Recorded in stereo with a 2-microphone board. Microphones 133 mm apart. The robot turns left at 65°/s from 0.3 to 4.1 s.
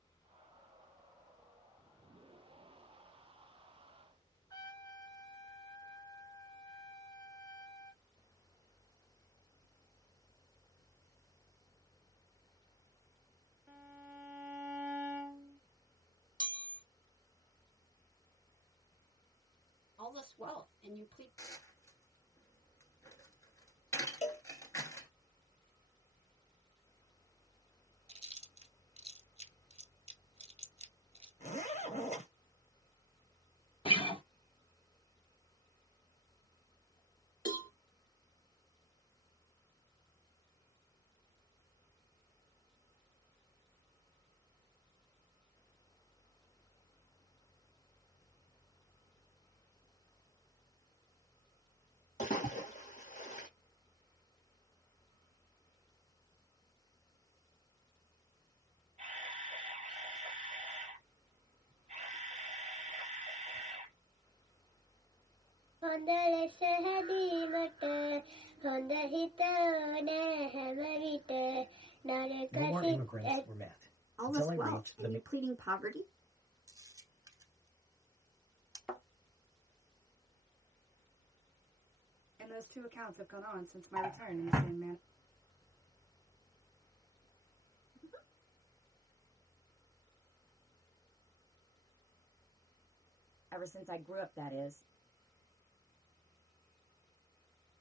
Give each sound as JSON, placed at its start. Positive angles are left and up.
{"t": 4.5, "sound": "a trumpet", "side_deg": 25, "distance_m": 1.3}
{"t": 13.7, "sound": "a violin", "side_deg": -5, "distance_m": 0.9}
{"t": 16.4, "sound": "a chime", "side_deg": -35, "distance_m": 1.0}
{"t": 20.0, "sound": "a woman speaking", "side_deg": 40, "distance_m": 2.0}
{"t": 21.4, "sound": "dishes clattering", "side_deg": 20, "distance_m": 1.1}
{"t": 24.2, "sound": "a cowbell", "side_deg": 60, "distance_m": 0.7}
{"t": 28.1, "sound": "chewing", "side_deg": -50, "distance_m": 0.7}
{"t": 31.4, "sound": "a zipper", "side_deg": 60, "distance_m": 1.2}
{"t": 33.9, "sound": "a guitar", "side_deg": 40, "distance_m": 0.7}
{"t": 37.5, "sound": "a cowbell", "side_deg": 30, "distance_m": 1.6}
{"t": 52.2, "sound": "a splash", "side_deg": 75, "distance_m": 1.3}
{"t": 59.0, "sound": "a camera shutter", "side_deg": -65, "distance_m": 0.7}
{"t": 65.8, "sound": "singing", "side_deg": -35, "distance_m": 1.0}
{"t": 72.5, "sound": "a man speaking", "side_deg": 15, "distance_m": 1.9}
{"t": 74.2, "sound": "a woman speaking", "side_deg": -20, "distance_m": 1.1}
{"t": 76.7, "sound": "a camera shutter", "side_deg": -25, "distance_m": 0.7}
{"t": 78.9, "sound": "a thud", "side_deg": 0, "distance_m": 1.1}
{"t": 82.4, "sound": "a woman speaking", "side_deg": -10, "distance_m": 2.0}
{"t": 84.0, "sound": "a drawer", "side_deg": -5, "distance_m": 1.5}
{"t": 88.0, "sound": "a giggle", "side_deg": 30, "distance_m": 1.5}
{"t": 93.5, "sound": "a woman speaking", "side_deg": 20, "distance_m": 1.2}